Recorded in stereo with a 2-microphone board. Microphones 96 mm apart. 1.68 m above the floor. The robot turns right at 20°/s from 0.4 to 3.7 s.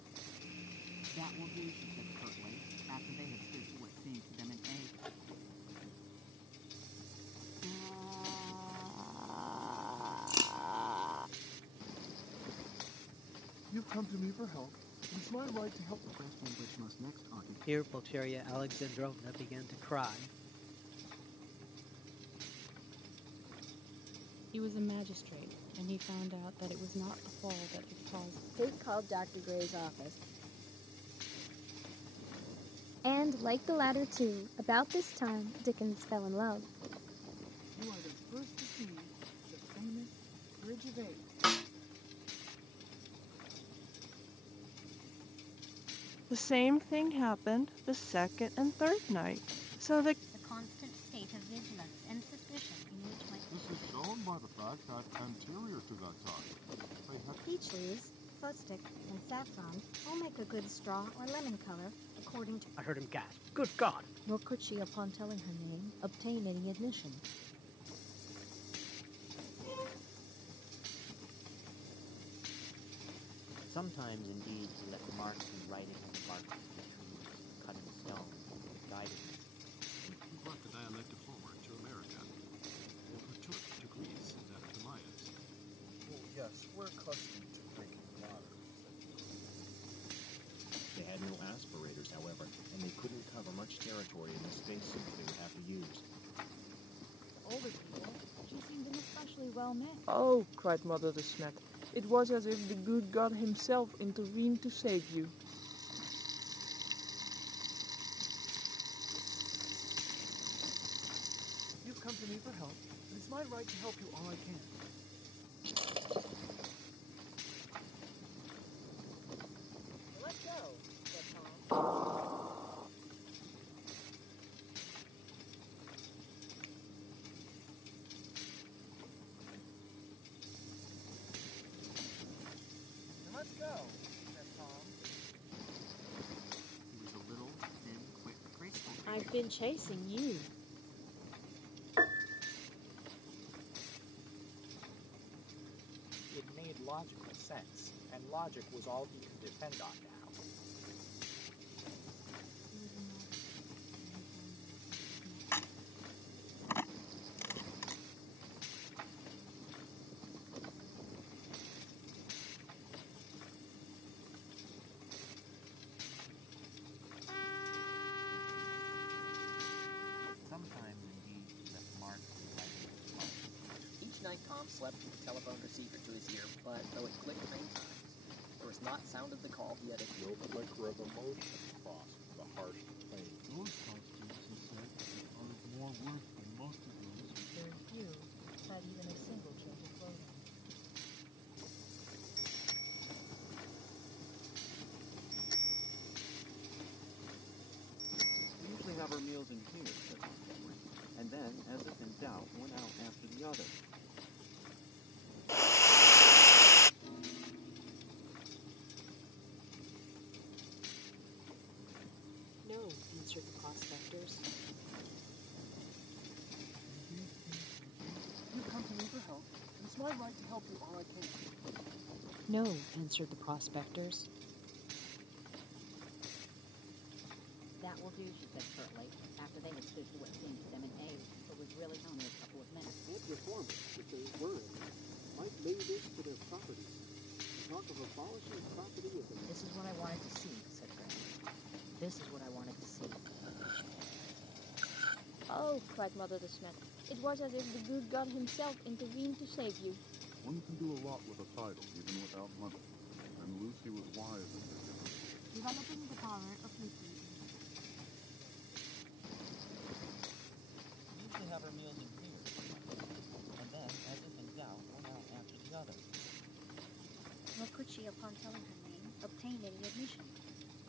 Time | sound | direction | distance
1.1 | a woman speaking | 75° right | ?
5.0 | a microwave | 10° left (ahead or behind) | ?
7.6 | frying | 10° right (ahead or behind) | ?
10.3 | a crack | 45° right (ahead or behind) | ?
13.7 | a man speaking | 40° left (ahead or behind) | ?
16.1 | a man speaking | 45° right (ahead or behind) | ?
17.7 | a man speaking | 10° left (ahead or behind) | ?
24.5 | a woman speaking | 75° right (ahead or behind) | ?
28.6 | a woman speaking | 40° right (ahead or behind) | ?
33.0 | a woman speaking | 35° right (ahead or behind) | ?
37.7 | a woman speaking | 40° right (ahead or behind) | ?
41.4 | a snare drum | 5° right (ahead or behind) | ?
46.3 | a woman speaking | 5° left (ahead or behind) | ?
50.3 | a woman speaking | 10° left (ahead or behind) | ?
53.5 | a man speaking | 55° right (ahead or behind) | ?
57.5 | a woman speaking | 45° left (ahead or behind) | ?
62.8 | a man speaking | 5° right (ahead or behind) | ?
64.3 | a woman speaking | 45° right (ahead or behind) | ?
69.6 | a violin | 20° left (ahead or behind) | ?
73.7 | a man speaking | 55° left (ahead or behind) | ?
80.3 | a man speaking | centre (ahead or behind) | ?
86.0 | a man speaking | 35° right (ahead or behind) | ?
91.0 | a man speaking | 65° left (ahead or behind) | ?
97.3 | a woman speaking | 70° left (ahead or behind) | ?
100.1 | a woman speaking | 40° right (ahead or behind) | ?
105.5 | frying | 40° right (ahead or behind) | ?
111.8 | a man speaking | 25° right (ahead or behind) | ?
115.6 | breaking glass | 75° right (ahead or behind) | ?
120.1 | a man speaking | 60° left (ahead or behind) | ?
121.7 | an explosion | 25° right (ahead or behind) | ?
126.6 | a finger snap | 85° right | ?
133.2 | a man speaking | centre (ahead or behind) | ?
136.9 | a man speaking | 20° right (ahead or behind) | ?
139.1 | a woman speaking | 70° left (ahead or behind) | ?
142.0 | a piano | 45° right (ahead or behind) | ?
146.3 | a man speaking | 30° left (ahead or behind) | ?
152.7 | a woman speaking | 50° left (ahead or behind) | ?
155.5 | a crack | 25° left (ahead or behind) | ?
167.3 | a trumpet | 45° left (ahead or behind) | ?
170.4 | a man speaking | 30° right (ahead or behind) | ?
174.0 | a man speaking | 40° right (ahead or behind) | ?
180.2 | a man speaking | 20° right (ahead or behind) | ?
183.5 | a man speaking | 70° right (ahead or behind) | ?
187.6 | a woman speaking | 50° left (ahead or behind) | ?
192.4 | a bicycle bell | 55° left (ahead or behind) | ?
198.6 | a man speaking | 35° left (ahead or behind) | ?
205.5 | a hiss | 30° left (ahead or behind) | ?
207.0 | a piano | 85° left | ?
212.6 | a woman speaking | 85° right | ?
216.9 | a man speaking | 10° right (ahead or behind) | ?
218.5 | a man speaking | 50° right (ahead or behind) | ?
222.5 | a woman speaking | 60° right (ahead or behind) | ?
227.8 | a woman speaking | 55° left (ahead or behind) | ?
233.1 | a man speaking | 75° right (ahead or behind) | ?
239.5 | a man speaking | 5° left (ahead or behind) | ?
243.2 | cutlery clinking | 60° right (ahead or behind) | ?
245.5 | a woman speaking | 50° left (ahead or behind) | ?
250.4 | a man speaking | 40° right (ahead or behind) | ?
255.5 | a woman speaking | 25° right (ahead or behind) | ?
261.1 | a man speaking | 65° right (ahead or behind) | ?
267.6 | a woman speaking | 5° left (ahead or behind) | ?